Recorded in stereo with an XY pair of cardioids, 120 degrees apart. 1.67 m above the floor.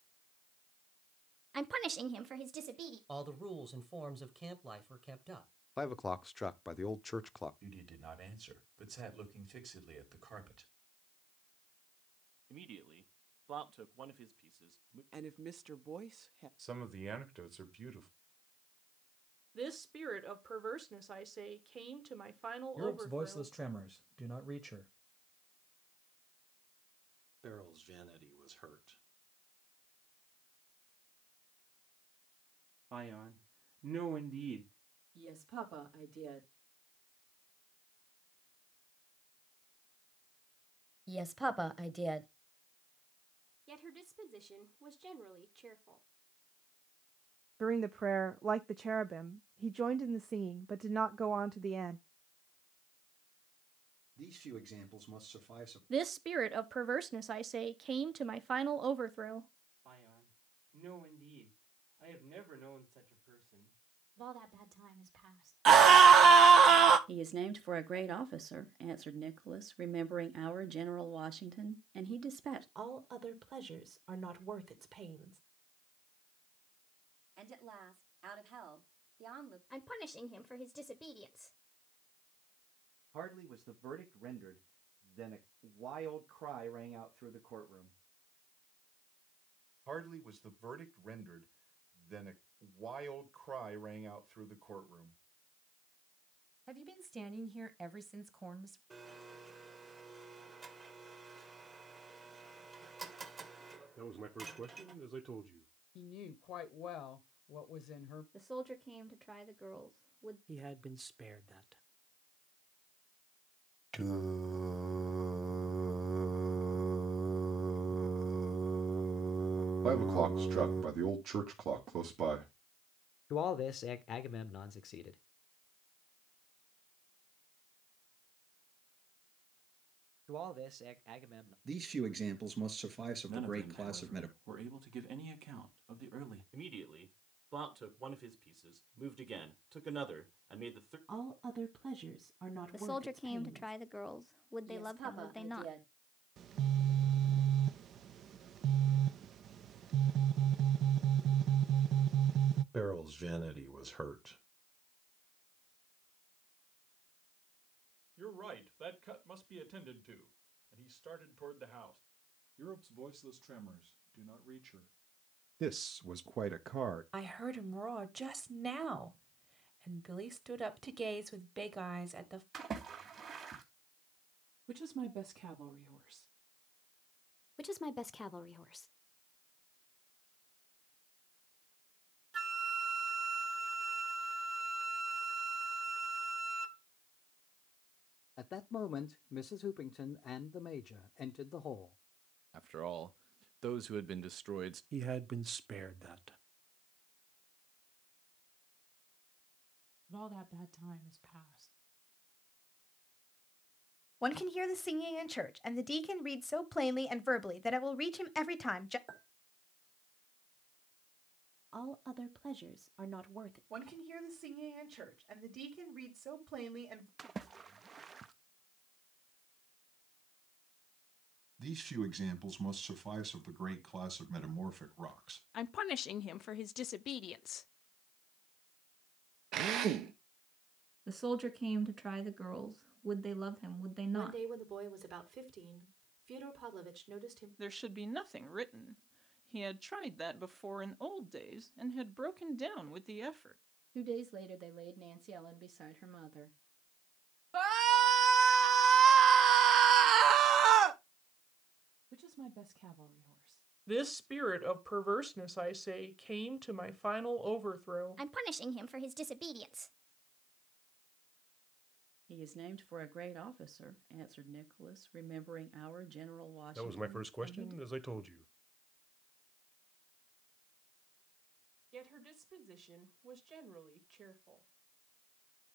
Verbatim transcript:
I'm punishing him for his disobedience. All the rules and forms of camp life were kept up. Five o'clock struck by the old church clock. Judy did not answer, but sat looking fixedly at the carpet. Immediately, Blount took one of his pieces. And if Mister Boyce had... Some of the anecdotes are beautiful. This spirit of perverseness, I say, came to my final Europe's overthrow. Voiceless tremors do not reach her. Beryl's vanity was hurt. Ion, no indeed. Yes, Papa, I did. Yes, Papa, I did. Yet her disposition was generally cheerful. During the prayer, like the cherubim, he joined in the singing, but did not go on to the end. These few examples must suffice. This spirit of perverseness, I say, came to my final overthrow. Ion, no indeed. I have never known such a person. All that bad time has passed. Ah! He is named for a great officer, answered Nicholas, remembering our General Washington, and he dispatched. All other pleasures are not worth its pains. And at last, out of hell, Theon looked. I'm punishing him for his disobedience. Hardly was the verdict rendered, then a wild cry rang out through the courtroom. Hardly was the verdict rendered, then a wild cry rang out through the courtroom. Have you been standing here ever since corn was... That was my first question, as I told you. He knew quite well what was in her. The soldier came to try the girls. Would he had been spared that. Five o'clock struck by the old church clock close by. To all this, Ag Agamemnon succeeded. To all this, Ag Agamemnon. These few examples must suffice of None the great of them, class however, of meta. Were able to give any account of the early. Immediately, Blount took one of his pieces, moved again, took another, and made the third. All other pleasures are not. The worth soldier came pains. To try the girls. Would they yes, love him? Would they not? Did. Beryl's vanity was hurt. You're right. That cut must be attended to. And he started toward the house. Europe's voiceless tremors do not reach her. This was quite a cart. I heard him roar just now. And Billy stood up to gaze with big eyes at the... Which is my best cavalry horse? Which is my best cavalry horse? At that moment, Missus Hoopington and the Major entered the hall. After all, those who had been destroyed... He had been spared that. But all that bad time has passed. One can hear the singing in church, and the deacon reads so plainly and verbally that it will reach him every time. Ju All other pleasures are not worth it. One can hear the singing in church, and the deacon reads so plainly and... These few examples must suffice of the great class of metamorphic rocks. I'm punishing him for his disobedience. The soldier came to try the girls. Would they love him? Would they not? One day when the boy was about fifteen, Fyodor Pavlovich noticed him. There should be nothing written. He had tried that before in old days and had broken down with the effort. Two days later they laid Nancy Ellen beside her mother. Which is my best cavalry horse? This spirit of perverseness, I say, came to my final overthrow. I'm punishing him for his disobedience. He is named for a great officer, answered Nicholas, remembering our General Washington. That was my first question, as I told you. Yet her disposition was generally cheerful.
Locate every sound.
1.5 s a woman speaking: 15° right, 0.8 m; by 3.0 s 70° right, 1.8 m
3.1 s a man speaking: 20° right, 1.3 m
5.8 s a man speaking: 20° left, 0.7 m
7.6 s a man speaking: 50° right, 3 m
12.5 s a man speaking: 60° right, 1.2 m
15.1 s a woman speaking: 40° right, 0.8 m
16.6 s a man speaking: 40° right, 1.9 m
19.6 s a woman speaking: 40° right, 1.5 m
22.8 s a man speaking: 15° right, 1.2 m
27.4 s a man speaking: 50° right, 2.0 m
32.9 s a man speaking: 55° right, 1.5 m
35.1 s a woman speaking: 70° right, 3 m
41.1 s a woman speaking: 10° right, 1.1 m
43.7 s a woman speaking: 35° right, 1.4 m
47.6 s a woman speaking: 40° right, 0.6 m
54.2 s a man speaking: 55° right, 2.5 m
55.9 s a woman speaking: 45° right, 0.9 m
59.9 s a man speaking: 70° right, 3.5 m
64.2 s a woman speaking: 70° right, 3 m
65.7 s a scream: 60° right, 0.9 m
67.1 s a woman speaking: 55° right, 1.5 m
72.8 s a woman speaking: 45° right, 2.5 m
77.4 s a woman speaking: 65° right, 3 m
79.7 s a woman speaking: 5° left, 0.9 m
83.1 s a man speaking: 70° right, 1.3 m
89.9 s a man speaking: 45° right, 2.5 m
96.7 s a woman speaking: 20° right, 1.5 m
98.9 s a blender: 25° right, 1.3 m
104.0 s a man speaking: 40° right, 1.3 m
106.0 s a woman speaking: 70° left, 0.9 m
108.3 s a woman speaking: 10° right, 1.0 m
110.5 s a man speaking: 20° right, 1.0 m
113.9 s singing: 15° right, 1.3 m
119.8 s a man speaking: 55° right, 2 m
123.3 s a man speaking: 55° left, 0.7 m
130.3 s a man speaking: 65° right, 1.2 m
131.7 s a man speaking: 35° right, 2.5 m
133.3 s a man speaking: 70° right, 2.0 m
136.5 s a man speaking: 40° right, 1.8 m
141.1 s a woman speaking: 35° right, 2.5 m
142.7 s a woman speaking: 10° left, 0.7 m
144.7 s a woman speaking: 60° right, 2.5 m
146.4 s a phone buzzing: 55° right, 0.6 m
152.7 s a man speaking: 20° right, 1.2 m
158.2 s a man speaking: 50° right, 2.5 m
162.6 s a man speaking: 55° right, 1.6 m
165.6 s a man speaking: 50° right, 0.7 m
167.1 s a woman speaking: 25° right, 1.4 m
172.5 s a splash: 45° right, 3 m
174.7 s a woman speaking: 65° right, 2 m
177.6 s a woman speaking: 20° left, 0.8 m
182.3 s a flute: 40° right, 1.4 m
188.4 s a man speaking: 50° left, 0.6 m
192.5 s a man speaking: 55° right, 0.7 m
194.9 s a man speaking: 40° right, 1.0 m
200.1 s a woman speaking: 20° right, 1.6 m
204.2 s a woman speaking: 15° left, 0.9 m
209.1 s a clink: 50° right, 3 m
211.7 s a woman speaking: 30° right, 1.0 m
213.7 s a woman speaking: 50° right, 3 m
217.2 s a splash: 35° right, 0.6 m
221.6 s a man speaking: 40° right, 2.5 m
225.5 s a woman speaking: 60° left, 0.6 m
229.5 s a drill: 70° right, 1.0 m
231.1 s a woman speaking: 25° right, 2.0 m
234.1 s a woman speaking: 55° right, 3 m
237.6 s a woman speaking: 20° right, 0.8 m
243.9 s a woman speaking: 55° right, 1.2 m
247.5 s a shout: 55° right, 1.3 m
252.1 s a woman speaking: 70° right, 1.6 m
253.9 s a woman speaking: 10° right, 1.1 m
258.2 s a woman speaking: 25° right, 0.7 m
262.3 s a woman speaking: 55° right, 1.3 m
266.8 s a man speaking: 10° right, 1.1 m
271.9 s a woman speaking: 45° right, 2.5 m